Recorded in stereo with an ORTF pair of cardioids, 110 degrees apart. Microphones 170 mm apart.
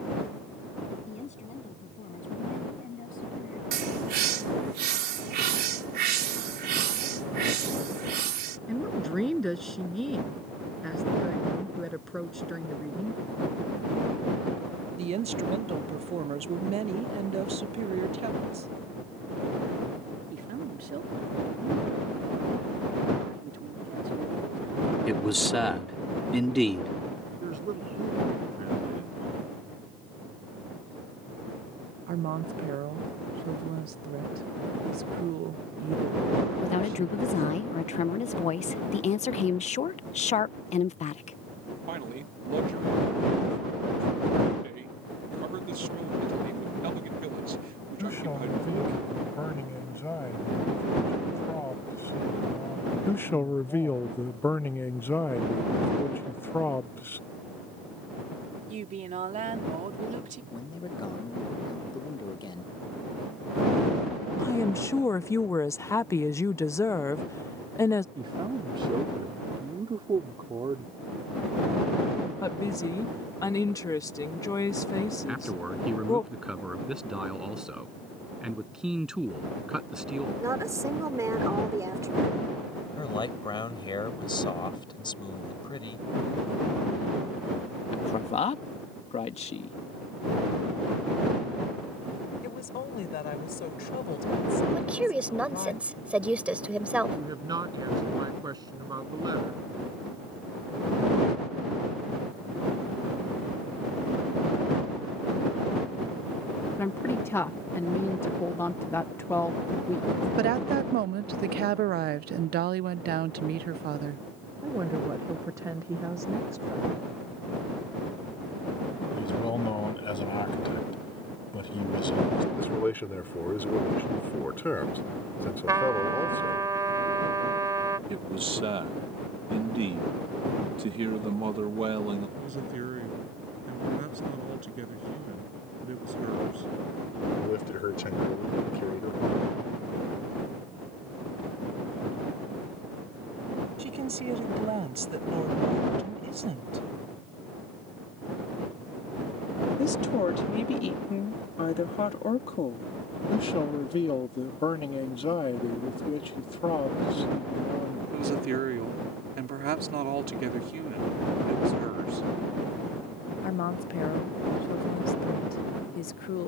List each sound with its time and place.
1.0 s a woman speaking: 40° left; by 3.6 s 55° left
3.7 s a bird: 65° right
8.7 s a woman speaking: straight ahead
15.0 s a woman speaking: 40° right
20.3 s a man speaking: 65° right
25.1 s a man speaking: straight ahead
27.4 s a man speaking: 50° right
32.1 s a woman speaking: 65° right
36.6 s a woman speaking: 40° left
41.9 s a man speaking: 60° right
48.0 s a man speaking: 15° left
53.1 s a man speaking: 15° left
58.7 s a woman speaking: 45° right
60.5 s a man speaking: 25° left
64.4 s a woman speaking: 15° left
68.2 s a man speaking: 30° right
72.4 s a woman speaking: 20° left
75.3 s a man speaking: 5° right
80.4 s a woman speaking: 15° right
83.0 s a man speaking: 25° left
87.9 s a man speaking: 40° left
92.4 s a woman speaking: 65° left
94.7 s a woman speaking: 5° right
97.1 s a woman speaking: 25° right
106.8 s a woman speaking: 15° left
110.4 s a woman speaking: 70° right
114.6 s a woman speaking: 20° right
119.1 s a man speaking: 30° left
122.6 s a man speaking: 10° left
125.7 s a trumpet: 20° right
128.1 s a man speaking: 30° right
132.4 s a woman speaking: 45° right
137.4 s a man speaking: 60° left
143.8 s a woman speaking: 35° right
149.8 s a woman speaking: 40° left
153.3 s a man speaking: 35° left
158.1 s a woman speaking: 65° right
163.4 s a woman speaking: 65° left